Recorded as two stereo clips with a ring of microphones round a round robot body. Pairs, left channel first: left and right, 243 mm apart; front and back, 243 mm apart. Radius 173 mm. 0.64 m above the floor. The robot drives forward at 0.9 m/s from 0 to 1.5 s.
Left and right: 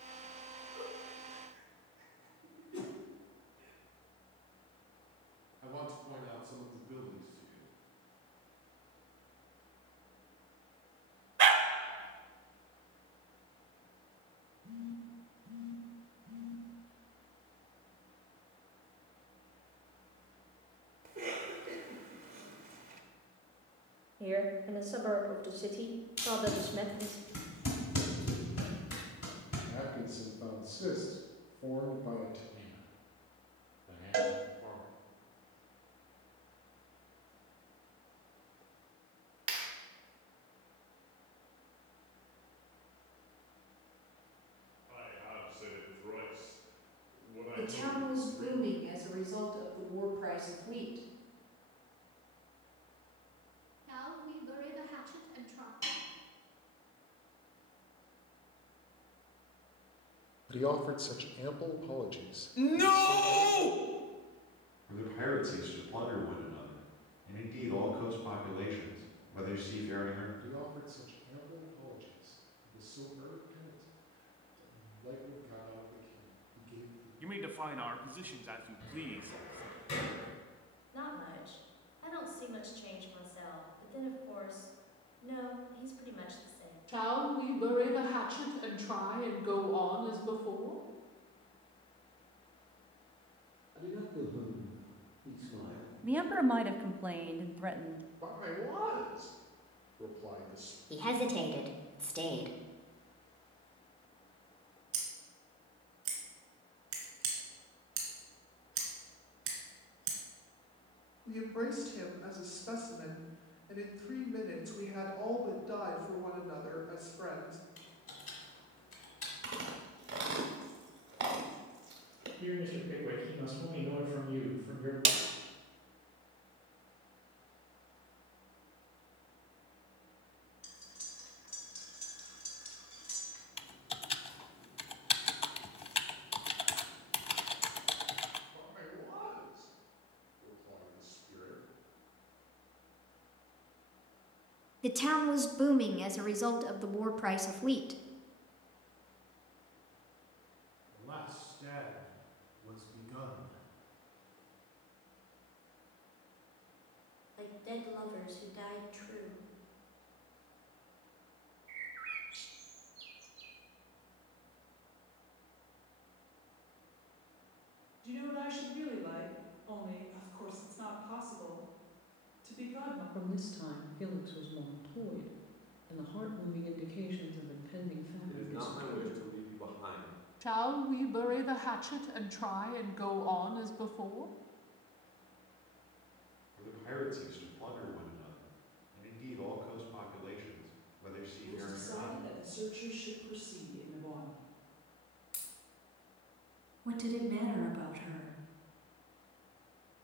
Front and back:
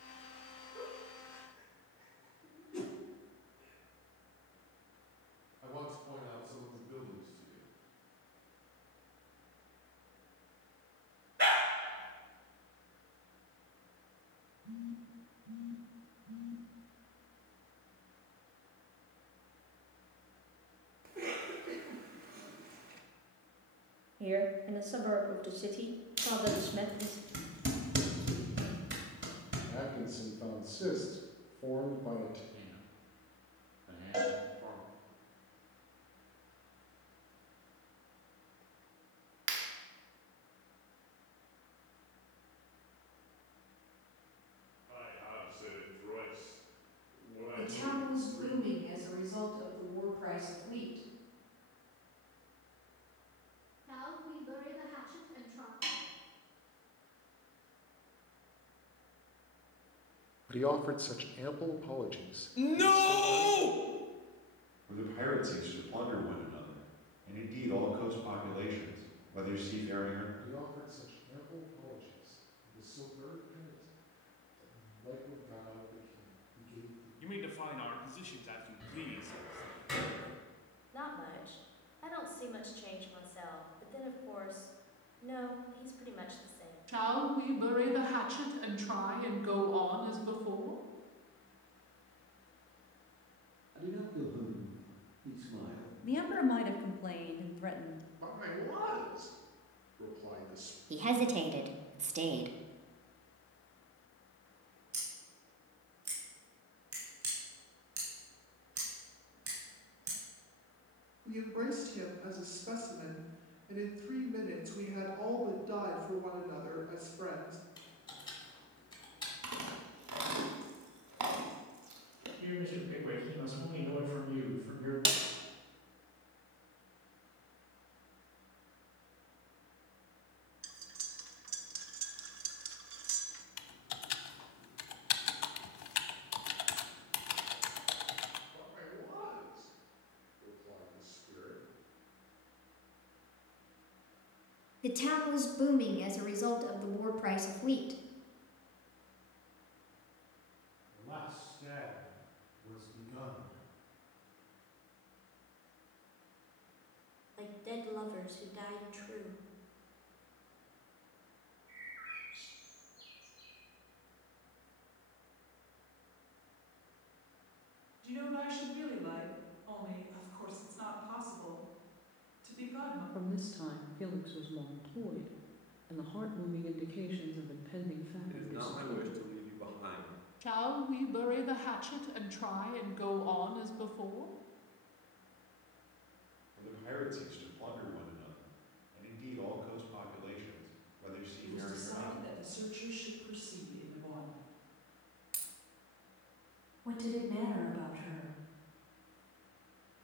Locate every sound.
0.7 s a giggle: 85° right, 2 m; by 3.7 s 110° right, 2 m
2.7 s a whoosh: 60° left, 2 m
5.6 s a man speaking: 120° right, 1.5 m
11.4 s a dog barking: 115° right, 0.6 m
14.6 s a phone buzzing: 130° right, 0.5 m
21.1 s a cough: 140° right, 0.7 m
24.2 s a woman speaking: 160° right, 0.7 m
26.2 s tape being pulled: 135° left, 1.7 m
29.7 s a man speaking: 75° left, 1.3 m
32.5 s a man speaking: 165° left, 0.9 m
34.1 s a cowbell: 110° right, 0.9 m
39.5 s a clap: 155° right, 0.6 m
44.9 s a man speaking: 175° right, 1.7 m
47.5 s a woman speaking: 135° right, 3 m
53.9 s a woman speaking: 95° right, 1.6 m
55.8 s a snare drum: 170° left, 3.5 m
60.5 s a man speaking: 75° left, 0.6 m
62.6 s a shout: 55° left, 0.8 m
64.9 s a man speaking: 120° left, 3.5 m
70.4 s a man speaking: 115° right, 1.8 m
77.2 s a man speaking: 15° right, 0.6 m
78.8 s a cupboard door: 90° left, 2.5 m
80.9 s a woman speaking: 80° left, 2.0 m
86.9 s a woman speaking: 160° left, 1.4 m
93.8 s a man speaking: 170° right, 1.0 m
96.0 s a woman speaking: 10° right, 0.6 m
98.2 s a man speaking: 165° left, 1.7 m
100.9 s a woman speaking: 170° left, 0.6 m
104.9 s scissors: 125° right, 1.7 m
111.2 s a woman speaking: 125° left, 2.5 m
117.8 s typing on a keyboard: 70° left, 2 m
119.4 s chewing: 145° right, 0.8 m
122.4 s a man speaking: 160° right, 2.5 m
125.0 s a snare drum: 130° right, 0.6 m
130.6 s cutlery clinking: 155° left, 0.7 m
133.6 s typing on a keyboard: 20° left, 0.5 m
138.5 s a man speaking: 140° right, 2 m
144.8 s a woman speaking: straight ahead, 0.7 m
150.9 s a man speaking: 115° right, 1.8 m
157.4 s a woman speaking: 100° left, 2 m
161.7 s a bird: 105° right, 0.7 m
168.0 s a woman speaking: 170° left, 2.5 m
173.1 s a woman speaking: 80° left, 0.8 m
178.3 s a man speaking: 155° left, 1.3 m
180.4 s a woman speaking: 25° left, 0.7 m
186.6 s a man speaking: 120° left, 2.5 m
191.4 s a woman speaking: 165° left, 2.5 m
195.3 s a dropped coin: 125° left, 1.0 m
196.8 s a woman speaking: 100° right, 1.3 m